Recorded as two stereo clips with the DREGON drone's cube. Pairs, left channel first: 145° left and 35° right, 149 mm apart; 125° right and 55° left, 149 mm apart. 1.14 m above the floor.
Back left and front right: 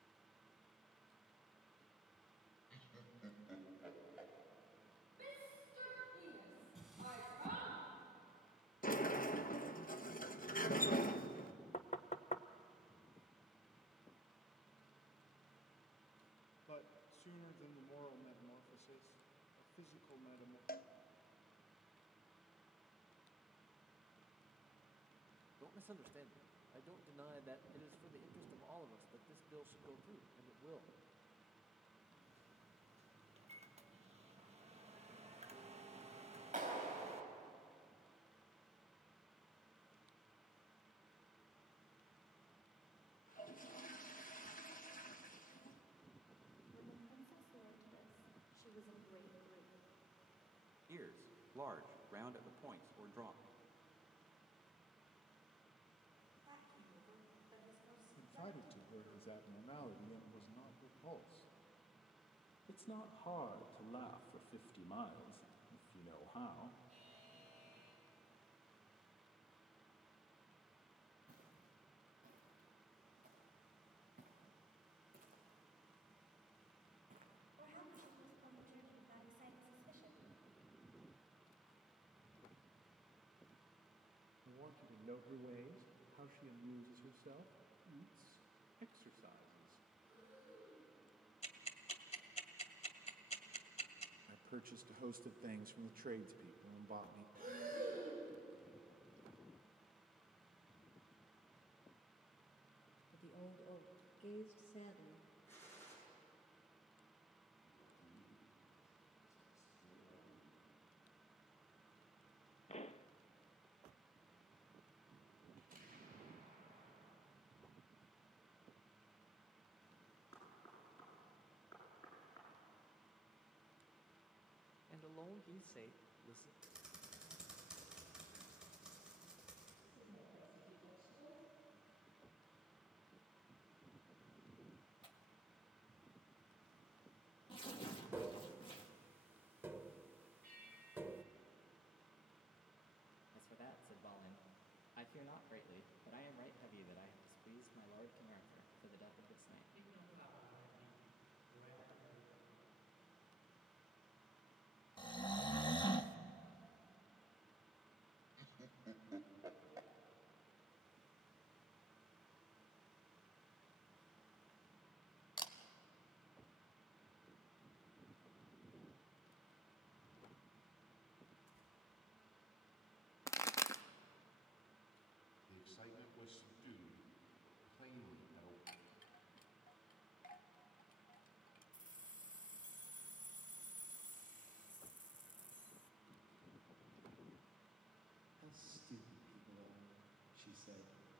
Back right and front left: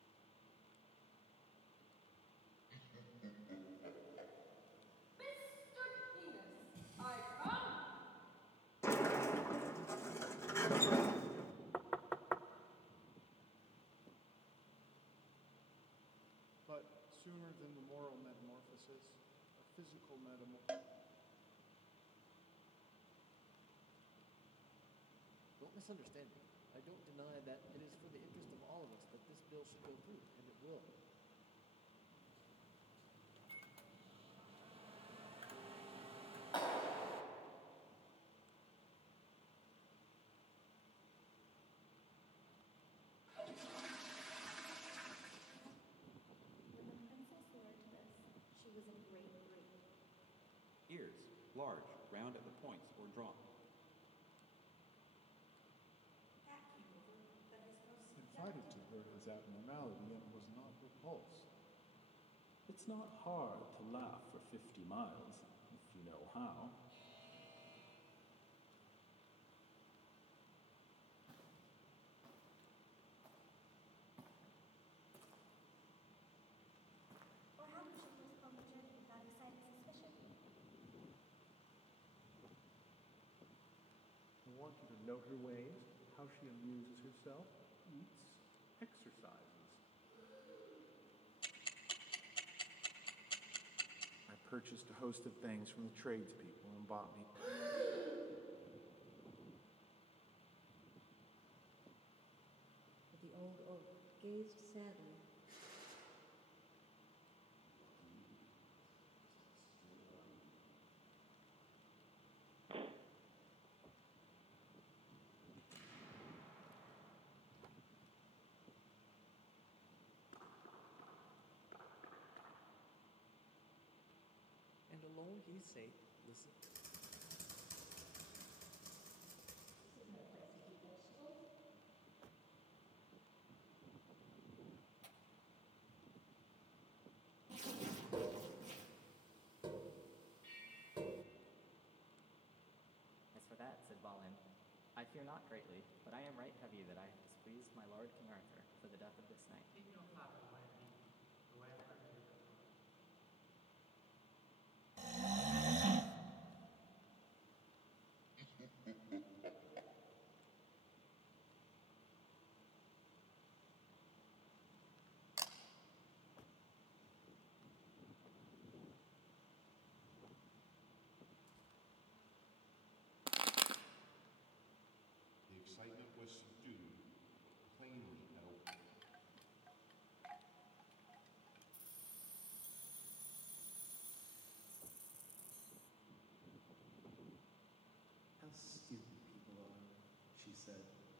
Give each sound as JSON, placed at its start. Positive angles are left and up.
{"t": 2.7, "sound": "laughter", "azimuth_deg": -130, "distance_m": 5.5}
{"t": 5.2, "sound": "a shout", "azimuth_deg": -35, "distance_m": 4.5}
{"t": 6.8, "sound": "a drawer", "azimuth_deg": 55, "distance_m": 2.0}
{"t": 8.8, "sound": "a sliding door", "azimuth_deg": 165, "distance_m": 0.9}
{"t": 11.7, "sound": "knocking", "azimuth_deg": 155, "distance_m": 0.6}
{"t": 16.7, "sound": "a man speaking", "azimuth_deg": 110, "distance_m": 1.3}
{"t": 20.7, "sound": "a cowbell", "azimuth_deg": 135, "distance_m": 0.5}
{"t": 25.6, "sound": "a man speaking", "azimuth_deg": 40, "distance_m": 1.0}
{"t": 32.2, "sound": "a microwave", "azimuth_deg": 10, "distance_m": 1.2}
{"t": 36.5, "sound": "a clap", "azimuth_deg": -65, "distance_m": 5.0}
{"t": 43.3, "sound": "a toilet flushing", "azimuth_deg": 145, "distance_m": 1.4}
{"t": 46.7, "sound": "a woman speaking", "azimuth_deg": -145, "distance_m": 3.5}
{"t": 50.9, "sound": "a man speaking", "azimuth_deg": 35, "distance_m": 1.5}
{"t": 56.5, "sound": "a woman speaking", "azimuth_deg": -95, "distance_m": 4.0}
{"t": 58.2, "sound": "a man speaking", "azimuth_deg": -165, "distance_m": 1.6}
{"t": 62.7, "sound": "a man speaking", "azimuth_deg": -165, "distance_m": 1.5}
{"t": 66.9, "sound": "a buzzer", "azimuth_deg": -70, "distance_m": 5.0}
{"t": 71.3, "sound": "footsteps", "azimuth_deg": -30, "distance_m": 6.5}
{"t": 77.6, "sound": "a woman speaking", "azimuth_deg": -15, "distance_m": 6.0}
{"t": 84.5, "sound": "a man speaking", "azimuth_deg": -50, "distance_m": 1.2}
{"t": 90.0, "sound": "breathing", "azimuth_deg": -110, "distance_m": 8.5}
{"t": 91.4, "sound": "ticking", "azimuth_deg": -175, "distance_m": 1.8}
{"t": 94.3, "sound": "a man speaking", "azimuth_deg": -25, "distance_m": 1.3}
{"t": 97.3, "sound": "breathing", "azimuth_deg": -25, "distance_m": 6.0}
{"t": 103.1, "sound": "a woman speaking", "azimuth_deg": 100, "distance_m": 1.4}
{"t": 105.5, "sound": "a gunshot", "azimuth_deg": -140, "distance_m": 8.5}
{"t": 107.6, "sound": "a man speaking", "azimuth_deg": -145, "distance_m": 7.5}
{"t": 112.7, "sound": "a pop", "azimuth_deg": 105, "distance_m": 0.5}
{"t": 115.6, "sound": "an explosion", "azimuth_deg": -50, "distance_m": 6.0}
{"t": 120.3, "sound": "knocking", "azimuth_deg": -145, "distance_m": 9.5}
{"t": 124.9, "sound": "a man speaking", "azimuth_deg": -130, "distance_m": 0.9}
{"t": 126.6, "sound": "typing on a keyboard", "azimuth_deg": -120, "distance_m": 5.5}
{"t": 129.8, "sound": "a woman speaking", "azimuth_deg": -35, "distance_m": 8.5}
{"t": 135.0, "sound": "tearing paper", "azimuth_deg": 90, "distance_m": 1.9}
{"t": 138.1, "sound": "tapping", "azimuth_deg": 30, "distance_m": 0.9}
{"t": 140.4, "sound": "a bell", "azimuth_deg": -45, "distance_m": 8.0}
{"t": 143.3, "sound": "a man speaking", "azimuth_deg": 130, "distance_m": 1.1}
{"t": 149.7, "sound": "a man speaking", "azimuth_deg": -30, "distance_m": 9.5}
{"t": 155.0, "sound": "snoring", "azimuth_deg": 90, "distance_m": 0.9}
{"t": 158.4, "sound": "laughter", "azimuth_deg": 35, "distance_m": 1.9}
{"t": 165.4, "sound": "a camera shutter", "azimuth_deg": 110, "distance_m": 1.2}
{"t": 171.5, "sound": "tearing paper", "azimuth_deg": 0, "distance_m": 4.0}
{"t": 173.3, "sound": "a pop", "azimuth_deg": 85, "distance_m": 0.6}
{"t": 175.5, "sound": "a man speaking", "azimuth_deg": 95, "distance_m": 3.5}
{"t": 178.7, "sound": "a chime", "azimuth_deg": 135, "distance_m": 1.2}
{"t": 181.7, "sound": "keys jangling", "azimuth_deg": 175, "distance_m": 1.0}
{"t": 188.4, "sound": "a man speaking", "azimuth_deg": -15, "distance_m": 2.5}